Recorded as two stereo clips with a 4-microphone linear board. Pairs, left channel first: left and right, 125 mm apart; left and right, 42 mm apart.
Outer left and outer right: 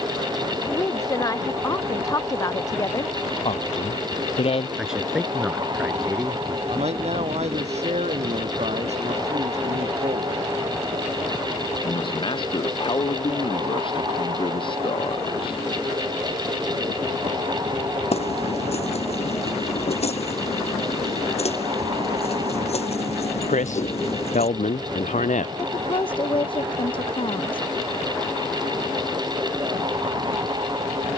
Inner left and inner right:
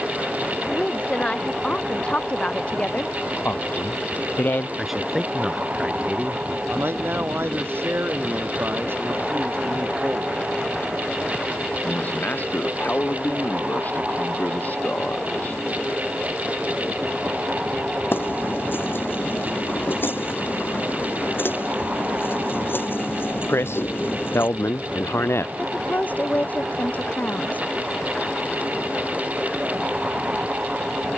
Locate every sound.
0.7 s a woman speaking: 30° left (ahead or behind)
3.5 s a man speaking: 50° left (ahead or behind)
4.8 s a man speaking: 5° right (ahead or behind)
6.7 s a man speaking: 60° right (ahead or behind)
11.8 s a man speaking: 40° left (ahead or behind)
18.1 s keys jangling: 55° left (ahead or behind)
23.5 s a man speaking: 80° left
25.6 s a woman speaking: 45° left (ahead or behind)